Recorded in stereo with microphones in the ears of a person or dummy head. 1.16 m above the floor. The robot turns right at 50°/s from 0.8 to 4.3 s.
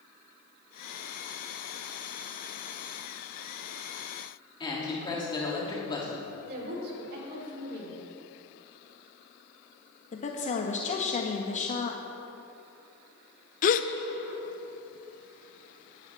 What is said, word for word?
And he pressed an electric button. The rooms were echoing and ringing. The bookseller was just shutting the shop.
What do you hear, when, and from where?
4.6 s a man speaking: 15° left (ahead or behind), 3 m
6.5 s a woman speaking: 50° right (ahead or behind), 4 m
10.1 s a woman speaking: 35° left (ahead or behind), 1.6 m
13.6 s a gasp: 35° left (ahead or behind), 0.6 m